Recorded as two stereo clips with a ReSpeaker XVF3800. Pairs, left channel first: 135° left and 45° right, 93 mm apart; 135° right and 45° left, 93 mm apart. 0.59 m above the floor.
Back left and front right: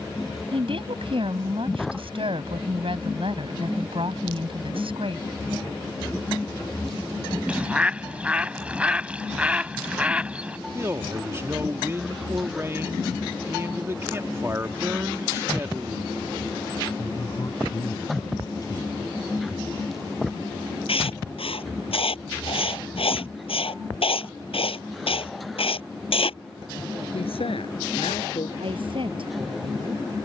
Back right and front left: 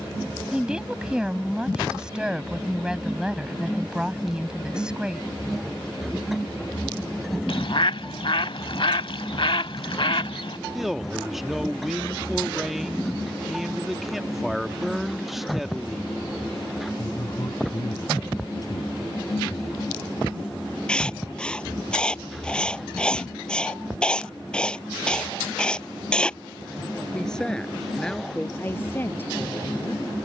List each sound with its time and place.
0.5 s a woman speaking: 35° right
7.5 s a bird: 120° right
10.7 s a man speaking: 40° right
17.0 s a man speaking: straight behind
20.9 s writing: 145° left
27.1 s a woman speaking: 145° left
28.6 s a woman speaking: 65° right